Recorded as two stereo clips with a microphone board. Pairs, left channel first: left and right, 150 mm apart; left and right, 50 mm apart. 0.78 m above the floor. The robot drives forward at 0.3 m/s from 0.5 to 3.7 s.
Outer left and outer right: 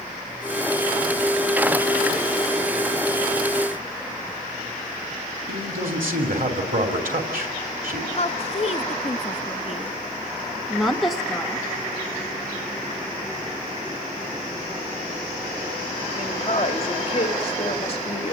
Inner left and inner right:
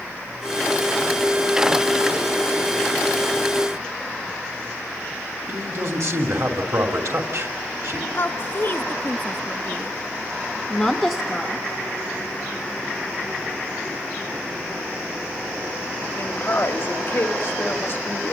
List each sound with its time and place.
5.5 s a man speaking: 65° right (ahead or behind), 2.5 m
8.2 s a woman speaking: 45° left (ahead or behind), 0.8 m
10.7 s a woman speaking: centre (ahead or behind), 1.1 m
16.2 s a woman speaking: 40° left (ahead or behind), 1.4 m